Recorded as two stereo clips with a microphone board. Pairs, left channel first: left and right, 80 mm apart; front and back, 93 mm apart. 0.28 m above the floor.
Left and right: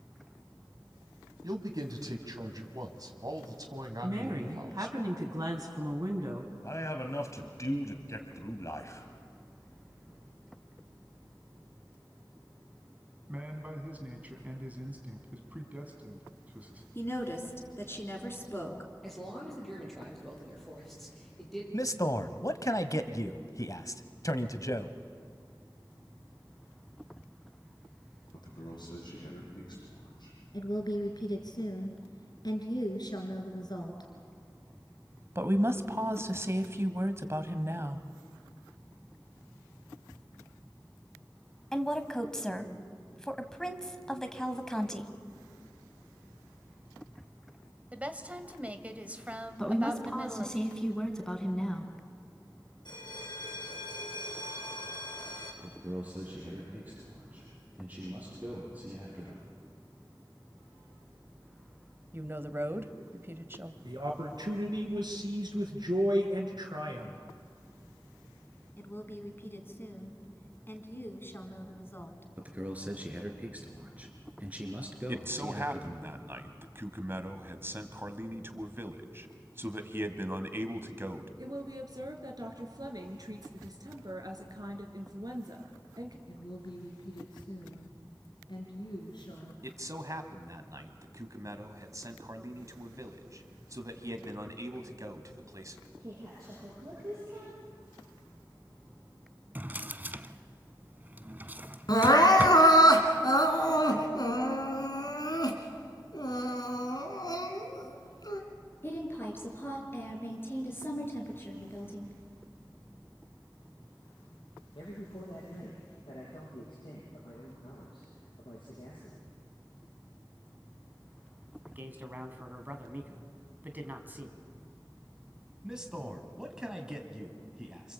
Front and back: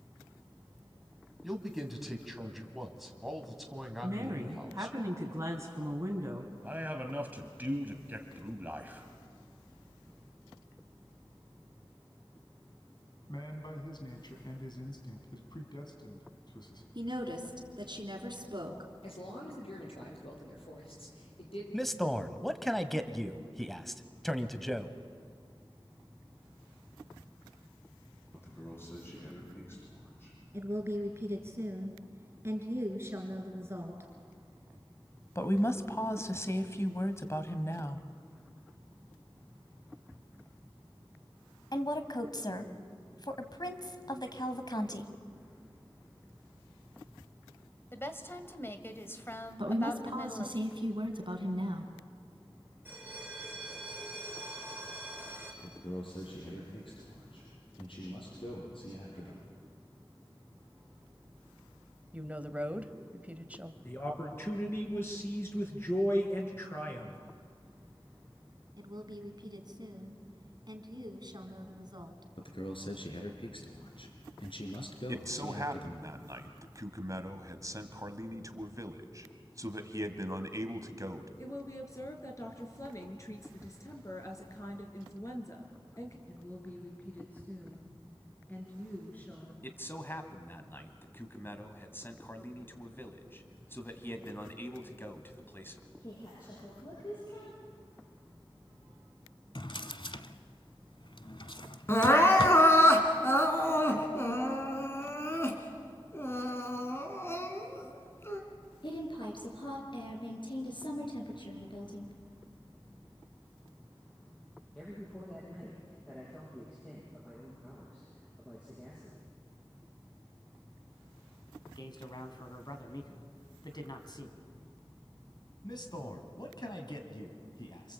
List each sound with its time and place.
1.4 s a man speaking: 95° right, 2.5 m
4.0 s a woman speaking: 130° right, 3 m
6.6 s a man speaking: 115° left, 1.6 m
13.3 s a man speaking: 20° right, 2.5 m
16.9 s a woman speaking: 145° left, 3.5 m
19.0 s a man speaking: 5° left, 8 m
21.7 s a man speaking: 85° left, 1.4 m
28.3 s a man speaking: 65° left, 10 m
30.5 s a woman speaking: 120° left, 3.5 m
35.4 s a woman speaking: 50° right, 1.6 m
41.7 s a woman speaking: 10° left, 1.9 m
47.9 s a woman speaking: 35° right, 1.5 m
49.6 s a woman speaking: 170° left, 3.5 m
52.9 s a bell: 110° left, 4.5 m
55.6 s a man speaking: 20° right, 6.5 m
62.1 s a woman speaking: 120° right, 1.4 m
63.8 s a man speaking: 60° right, 4.5 m
68.8 s a woman speaking: 150° left, 3 m
72.4 s a man speaking: 20° right, 3.5 m
75.1 s a man speaking: 140° right, 1.8 m
81.4 s a woman speaking: 55° right, 3.5 m
86.3 s a woman speaking: 70° left, 4.5 m
89.6 s a man speaking: 60° right, 2 m
96.0 s a woman speaking: 40° right, 10 m
99.5 s a drawer: 25° right, 0.9 m
101.9 s crying: 60° left, 2.5 m
108.8 s a woman speaking: 30° left, 5 m
114.7 s a man speaking: 75° left, 7.5 m
121.7 s a man speaking: 25° right, 2.5 m
125.6 s a man speaking: 10° right, 2.5 m